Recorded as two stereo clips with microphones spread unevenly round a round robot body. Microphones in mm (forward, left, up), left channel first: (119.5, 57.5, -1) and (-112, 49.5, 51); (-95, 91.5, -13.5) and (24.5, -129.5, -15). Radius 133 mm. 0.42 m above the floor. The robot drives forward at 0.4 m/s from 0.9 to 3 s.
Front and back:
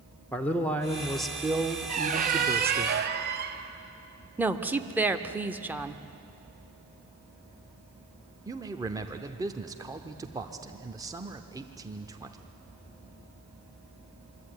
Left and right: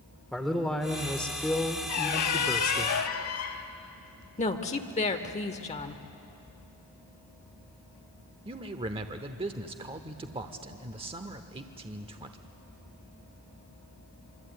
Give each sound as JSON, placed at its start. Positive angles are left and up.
{"t": 0.3, "sound": "a man speaking", "azimuth_deg": 30, "distance_m": 1.4}
{"t": 1.9, "sound": "a squeak", "azimuth_deg": 130, "distance_m": 1.6}
{"t": 4.4, "sound": "a woman speaking", "azimuth_deg": 85, "distance_m": 1.2}
{"t": 8.4, "sound": "a man speaking", "azimuth_deg": -95, "distance_m": 0.9}